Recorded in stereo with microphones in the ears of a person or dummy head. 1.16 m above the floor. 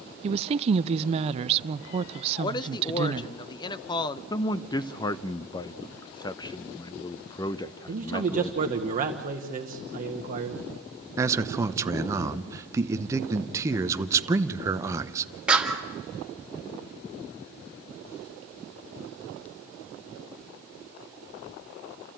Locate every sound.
0.2 s a woman speaking: 35° right (ahead or behind), 0.5 m
2.4 s a man speaking: 25° left (ahead or behind), 0.8 m
4.3 s a man speaking: 25° left (ahead or behind), 0.7 m
7.9 s a man speaking: 35° right (ahead or behind), 1.3 m
11.2 s a man speaking: 20° right (ahead or behind), 0.7 m
15.5 s a clap: 10° right (ahead or behind), 2.0 m